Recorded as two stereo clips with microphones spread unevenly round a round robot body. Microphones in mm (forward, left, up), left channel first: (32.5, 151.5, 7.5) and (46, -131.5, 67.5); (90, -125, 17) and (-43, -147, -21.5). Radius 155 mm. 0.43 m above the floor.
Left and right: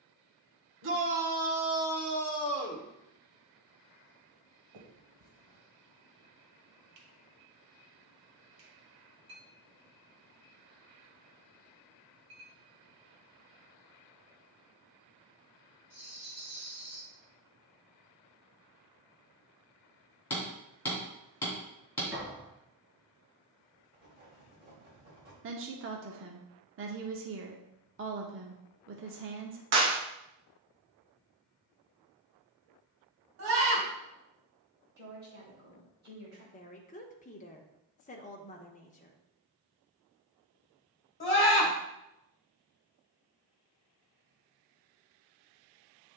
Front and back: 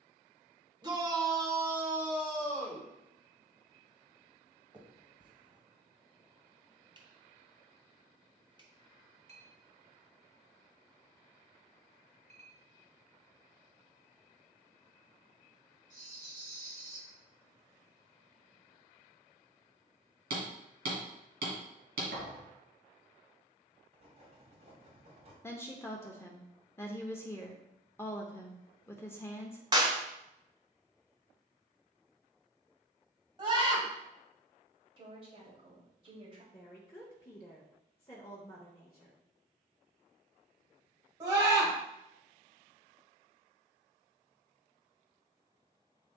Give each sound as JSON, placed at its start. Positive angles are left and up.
{"t": 0.8, "sound": "a shout", "azimuth_deg": -135, "distance_m": 1.5}
{"t": 4.7, "sound": "a finger snap", "azimuth_deg": -120, "distance_m": 2.0}
{"t": 9.3, "sound": "a clink", "azimuth_deg": -145, "distance_m": 2.5}
{"t": 15.9, "sound": "a rattle", "azimuth_deg": -175, "distance_m": 3.5}
{"t": 20.3, "sound": "hammering", "azimuth_deg": 175, "distance_m": 2.0}
{"t": 22.1, "sound": "a thud", "azimuth_deg": -170, "distance_m": 3.5}
{"t": 23.9, "sound": "writing", "azimuth_deg": -150, "distance_m": 3.0}
{"t": 25.4, "sound": "a woman speaking", "azimuth_deg": -75, "distance_m": 0.8}
{"t": 29.7, "sound": "a clap", "azimuth_deg": -140, "distance_m": 1.6}
{"t": 33.4, "sound": "a scream", "azimuth_deg": -135, "distance_m": 2.5}
{"t": 35.0, "sound": "a woman speaking", "azimuth_deg": -145, "distance_m": 2.5}
{"t": 36.5, "sound": "a woman speaking", "azimuth_deg": 90, "distance_m": 0.8}
{"t": 41.2, "sound": "a scream", "azimuth_deg": 140, "distance_m": 2.0}